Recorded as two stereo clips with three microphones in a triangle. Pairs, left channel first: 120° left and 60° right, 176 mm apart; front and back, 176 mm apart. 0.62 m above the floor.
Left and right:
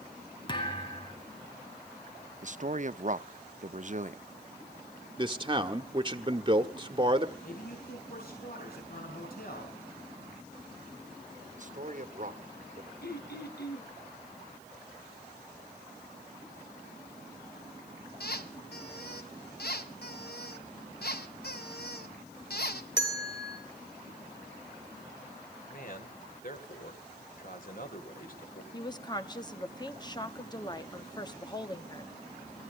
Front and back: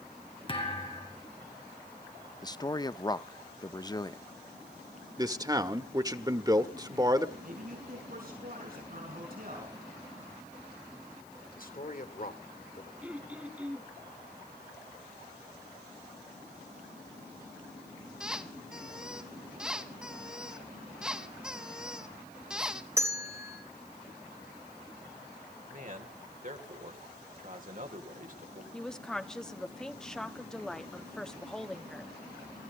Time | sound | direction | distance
0.5 | a thud | 60° left | 4 m
2.4 | a man speaking | 60° right | 0.8 m
5.2 | a man speaking | 115° right | 1.2 m
7.4 | a man speaking | 150° left | 6 m
11.6 | a man speaking | 25° right | 2.5 m
13.0 | throat clearing | 100° left | 2.5 m
18.2 | a squeak | 95° left | 1.5 m
23.0 | a bell | 105° left | 4 m
25.7 | a man speaking | 145° left | 3 m
28.7 | a woman speaking | 85° left | 1.1 m